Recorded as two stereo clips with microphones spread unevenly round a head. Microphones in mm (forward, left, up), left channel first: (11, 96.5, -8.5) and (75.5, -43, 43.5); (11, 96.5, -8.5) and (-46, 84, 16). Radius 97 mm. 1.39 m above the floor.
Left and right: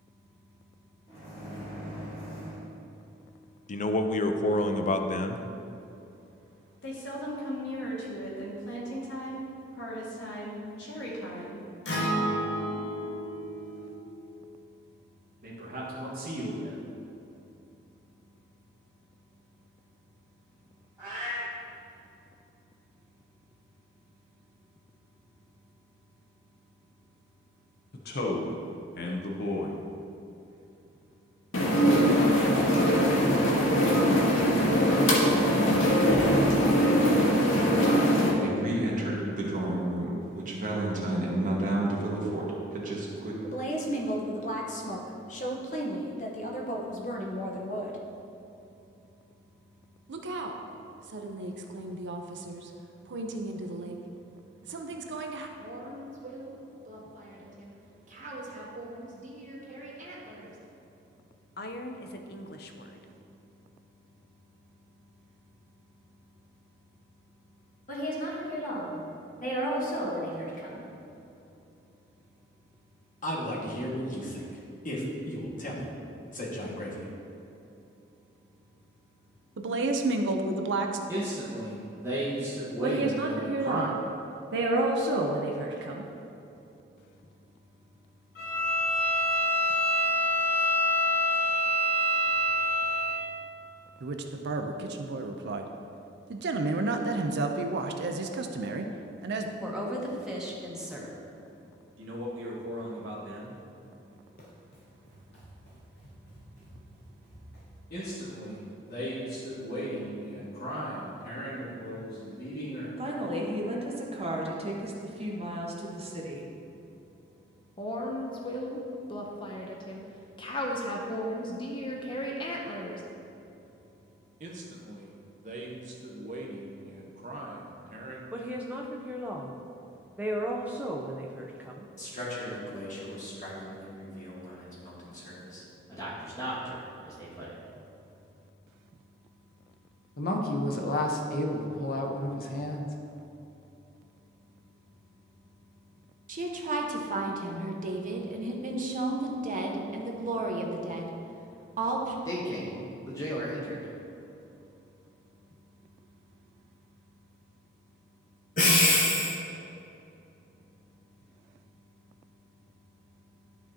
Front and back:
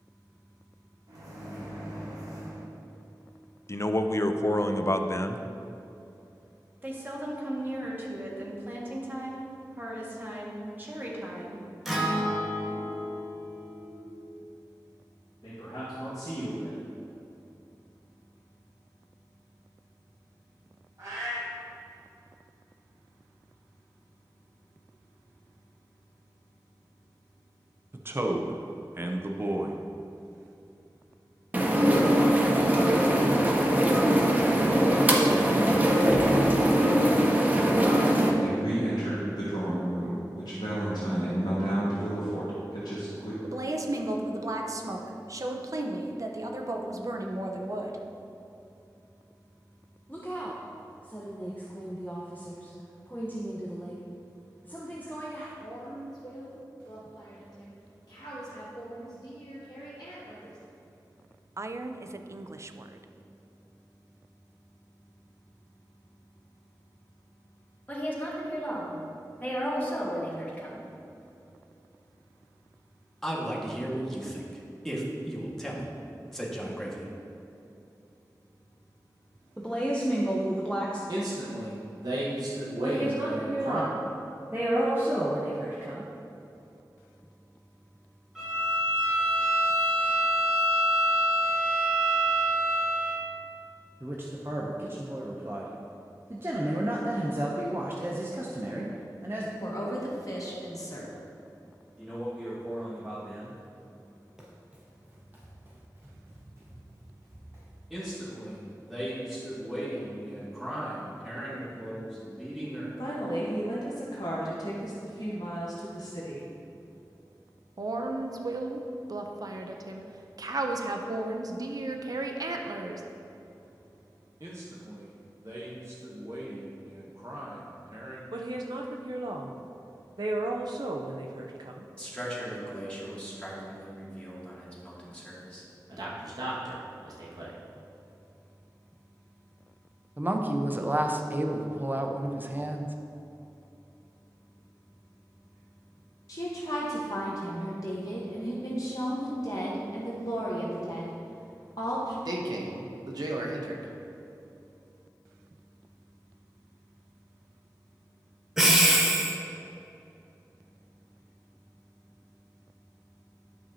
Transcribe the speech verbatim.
Do you know what we are quarreling about then? They seldom come nearer to it than planting time, harvest time, cherry time. They perhaps won't see you again. The Toad and the Boy. Showed plainly that the other boat was burning more than wood. "Look out!" suddenly exclaimed the officers, pointing into the lake. "Something's going to happen." Horns will, thought Ironton. Cows have horns, deer carry antlers. Iron is an English word. But he has not been here long. They are all so when they first come. I would like to hear what you think. If you will tell me, said John gravely. The blaze mingled with the blacks. Instantly, they stood waiting for their crime. They are all so when they first come. To which the barber kitchen boy replied, "The gentleman will not let himself be washed as is customary, and as pour over the fish and serve." You know what we were quarreling about then? Instantly, they stood waiting and crying, tearing their clothes, and beating their... Finally, he lent us a car to take us a few miles to the city. Horns will, Bluff fired at him. Cows have horns, deer carry antlers. Instantly, they stood waiting and crying, tearing... But he has not been here long. They are all so when they first come. The structure of the glacier was strikingly revealed on its melting surface. A doctor's doctor, as they put it. The monkey was at last able to pull out one of his hands. She had tried to find him, her David, and had been shown the dead and the glory of the dead. All Day came. The jailer entered.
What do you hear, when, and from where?
1.1 s a microwave: 175° right, 2.5 m
3.7 s a man speaking: 65° left, 0.6 m
6.8 s a woman speaking: 140° left, 1.9 m
11.8 s a guitar: 110° left, 1.6 m
15.4 s a man speaking: 35° right, 1.5 m
21.0 s a cat meowing: 135° right, 2.5 m
27.9 s a man speaking: 135° left, 0.7 m
31.5 s dishes clattering: 150° left, 1.1 m
38.4 s a man speaking: 35° right, 1.5 m
43.4 s a woman speaking: 165° left, 0.9 m
50.1 s a woman speaking: 60° right, 0.7 m
55.6 s a woman speaking: 30° right, 2.5 m
61.6 s a woman speaking: 150° left, 0.6 m
67.9 s a woman speaking: 80° left, 2.5 m
73.2 s a man speaking: 90° left, 1.8 m
79.6 s a woman speaking: 65° right, 0.7 m
81.1 s a man speaking: 145° right, 1.3 m
82.8 s a woman speaking: 85° right, 0.6 m
88.3 s a violin: 105° left, 3 m
94.0 s a man speaking: 90° right, 0.5 m
99.6 s a woman speaking: 25° left, 1.7 m
102.0 s a man speaking: 80° right, 1.6 m
104.4 s running footsteps: 155° left, 1.7 m; by 107.8 s 160° left, 5.5 m
107.9 s a man speaking: 105° left, 2 m
113.0 s a woman speaking: 15° right, 1.5 m
117.8 s a woman speaking: 165° left, 0.6 m
124.4 s a man speaking: 110° right, 0.9 m
128.3 s a woman speaking: 150° right, 0.5 m
132.0 s a man speaking: 80° left, 2.5 m
135.9 s a man speaking: 170° right, 1.8 m
140.2 s a woman speaking: 125° left, 0.9 m
146.3 s a woman speaking: 25° right, 1.1 m
152.2 s a man speaking: 175° right, 1.1 m
158.6 s breathing: 155° left, 1.2 m